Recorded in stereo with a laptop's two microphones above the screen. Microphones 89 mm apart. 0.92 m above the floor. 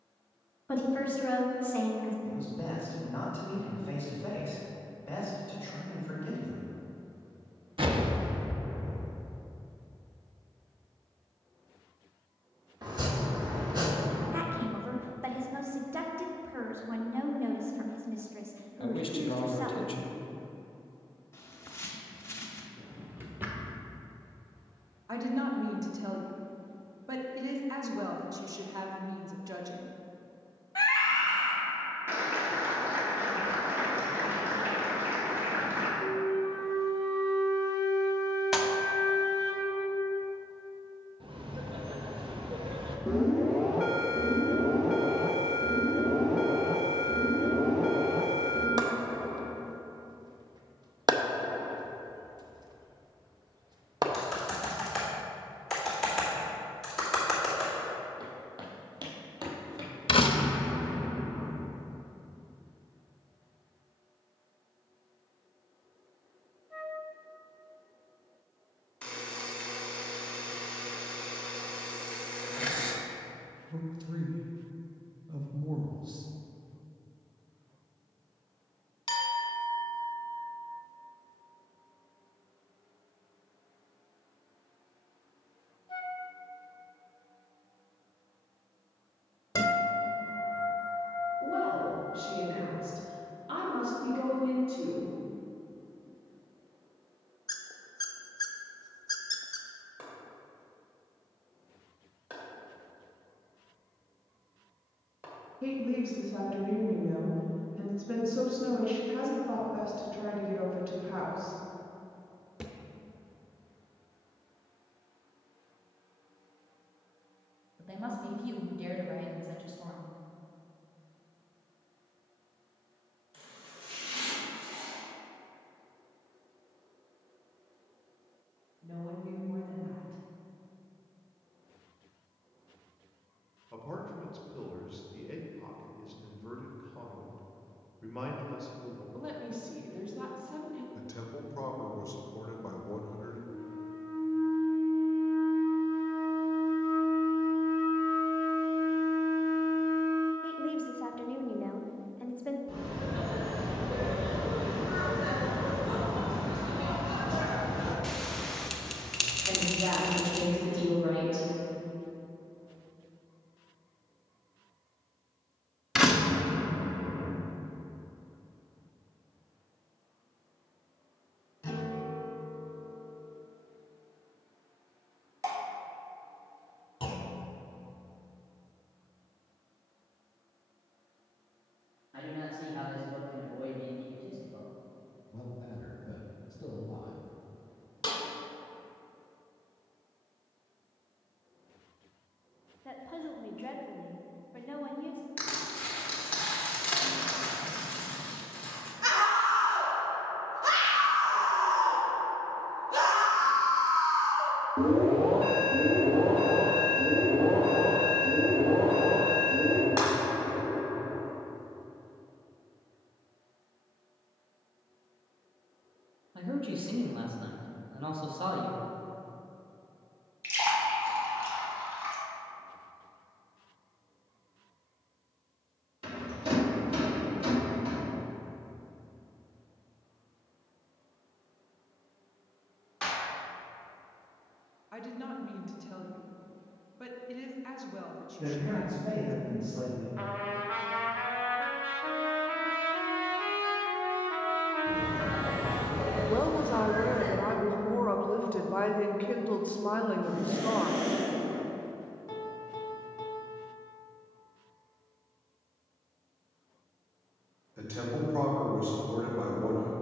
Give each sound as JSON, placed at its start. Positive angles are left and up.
{"t": 0.7, "sound": "a woman speaking", "side_deg": 20, "distance_m": 1.3}
{"t": 2.2, "sound": "a man speaking", "side_deg": 20, "distance_m": 2.0}
{"t": 7.8, "sound": "an explosion", "side_deg": -65, "distance_m": 0.7}
{"t": 12.8, "sound": "chopping", "side_deg": -45, "distance_m": 1.0}
{"t": 14.3, "sound": "a woman speaking", "side_deg": -25, "distance_m": 0.6}
{"t": 18.8, "sound": "a man speaking", "side_deg": 70, "distance_m": 0.6}
{"t": 21.3, "sound": "a bird", "side_deg": 25, "distance_m": 0.6}
{"t": 22.8, "sound": "a drawer", "side_deg": -20, "distance_m": 1.0}
{"t": 25.1, "sound": "a woman speaking", "side_deg": -40, "distance_m": 0.7}
{"t": 30.8, "sound": "a scream", "side_deg": 40, "distance_m": 1.8}
{"t": 32.1, "sound": "a clap", "side_deg": -25, "distance_m": 1.4}
{"t": 36.0, "sound": "a flute", "side_deg": 30, "distance_m": 1.5}
{"t": 38.5, "sound": "a pop", "side_deg": -5, "distance_m": 0.8}
{"t": 41.2, "sound": "laughter", "side_deg": -65, "distance_m": 0.6}
{"t": 43.1, "sound": "an alarm", "side_deg": -5, "distance_m": 1.2}
{"t": 48.8, "sound": "chopping", "side_deg": -45, "distance_m": 0.7}
{"t": 54.1, "sound": "typing on a keyboard", "side_deg": 0, "distance_m": 2.0}
{"t": 58.2, "sound": "footsteps", "side_deg": -50, "distance_m": 1.5}
{"t": 60.1, "sound": "a door slam", "side_deg": 70, "distance_m": 0.7}
{"t": 66.7, "sound": "a flute", "side_deg": -10, "distance_m": 1.6}
{"t": 69.0, "sound": "a buzzer", "side_deg": 15, "distance_m": 1.1}
{"t": 73.7, "sound": "a man speaking", "side_deg": -50, "distance_m": 0.9}
{"t": 79.1, "sound": "a clink", "side_deg": 60, "distance_m": 1.5}
{"t": 85.9, "sound": "a flute", "side_deg": 55, "distance_m": 0.6}
{"t": 89.5, "sound": "a guitar", "side_deg": 40, "distance_m": 1.8}
{"t": 91.4, "sound": "a woman speaking", "side_deg": -70, "distance_m": 2.0}
{"t": 97.5, "sound": "a squeak", "side_deg": 45, "distance_m": 0.5}
{"t": 100.0, "sound": "chopping", "side_deg": -20, "distance_m": 2.5}
{"t": 105.6, "sound": "a woman speaking", "side_deg": -20, "distance_m": 1.5}
{"t": 112.6, "sound": "a thud", "side_deg": -10, "distance_m": 0.6}
{"t": 117.8, "sound": "a woman speaking", "side_deg": -15, "distance_m": 1.0}
{"t": 123.3, "sound": "chopping", "side_deg": -80, "distance_m": 2.0}
{"t": 128.8, "sound": "a woman speaking", "side_deg": -60, "distance_m": 2.0}
{"t": 133.7, "sound": "a man speaking", "side_deg": 0, "distance_m": 0.7}
{"t": 139.1, "sound": "a woman speaking", "side_deg": -10, "distance_m": 1.4}
{"t": 140.9, "sound": "a man speaking", "side_deg": 35, "distance_m": 0.7}
{"t": 143.5, "sound": "a flute", "side_deg": -35, "distance_m": 1.0}
{"t": 150.4, "sound": "a woman speaking", "side_deg": 15, "distance_m": 0.6}
{"t": 152.7, "sound": "laughter", "side_deg": -55, "distance_m": 1.9}
{"t": 158.0, "sound": "a bell", "side_deg": 5, "distance_m": 0.6}
{"t": 159.5, "sound": "a woman speaking", "side_deg": -70, "distance_m": 2.5}
{"t": 165.9, "sound": "a door slam", "side_deg": -5, "distance_m": 1.2}
{"t": 171.6, "sound": "a guitar", "side_deg": 30, "distance_m": 1.1}
{"t": 175.4, "sound": "dripping", "side_deg": -35, "distance_m": 1.5}
{"t": 177.0, "sound": "a clunk", "side_deg": 60, "distance_m": 0.9}
{"t": 182.1, "sound": "a man speaking", "side_deg": -70, "distance_m": 1.3}
{"t": 185.3, "sound": "a man speaking", "side_deg": 40, "distance_m": 0.9}
{"t": 188.0, "sound": "a snare drum", "side_deg": 55, "distance_m": 1.9}
{"t": 192.8, "sound": "a woman speaking", "side_deg": 20, "distance_m": 0.7}
{"t": 195.4, "sound": "crushing", "side_deg": 15, "distance_m": 1.3}
{"t": 199.0, "sound": "a scream", "side_deg": -40, "distance_m": 1.9}
{"t": 204.8, "sound": "an alarm", "side_deg": -70, "distance_m": 1.3}
{"t": 210.0, "sound": "breaking glass", "side_deg": -30, "distance_m": 1.2}
{"t": 216.3, "sound": "a man speaking", "side_deg": -70, "distance_m": 0.8}
{"t": 220.4, "sound": "a splash", "side_deg": -25, "distance_m": 1.3}
{"t": 226.0, "sound": "a rattle", "side_deg": -75, "distance_m": 1.9}
{"t": 233.0, "sound": "a clap", "side_deg": 5, "distance_m": 1.9}
{"t": 234.9, "sound": "a woman speaking", "side_deg": 0, "distance_m": 1.0}
{"t": 238.4, "sound": "a man speaking", "side_deg": -50, "distance_m": 1.4}
{"t": 240.2, "sound": "a trumpet", "side_deg": -20, "distance_m": 0.7}
{"t": 244.9, "sound": "laughter", "side_deg": 20, "distance_m": 0.9}
{"t": 246.3, "sound": "a woman speaking", "side_deg": 15, "distance_m": 0.5}
{"t": 250.2, "sound": "breathing", "side_deg": -50, "distance_m": 2.0}
{"t": 252.3, "sound": "a piano", "side_deg": 40, "distance_m": 0.8}
{"t": 257.8, "sound": "a man speaking", "side_deg": -25, "distance_m": 2.5}